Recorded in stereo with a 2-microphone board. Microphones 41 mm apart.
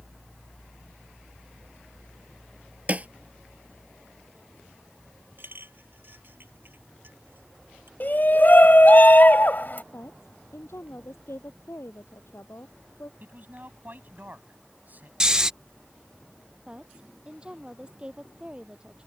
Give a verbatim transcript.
This gave us very little trouble. It was now quite dark. But, in general, this gave us very little trouble.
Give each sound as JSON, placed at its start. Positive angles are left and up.
{"t": 2.9, "sound": "a snare drum", "side_deg": -35}
{"t": 5.4, "sound": "a clink", "side_deg": -55}
{"t": 8.0, "sound": "a shout", "side_deg": 45}
{"t": 9.9, "sound": "a woman speaking", "side_deg": 85}
{"t": 13.2, "sound": "a man speaking", "side_deg": -45}
{"t": 15.2, "sound": "snoring", "side_deg": -15}
{"t": 16.7, "sound": "a woman speaking", "side_deg": -20}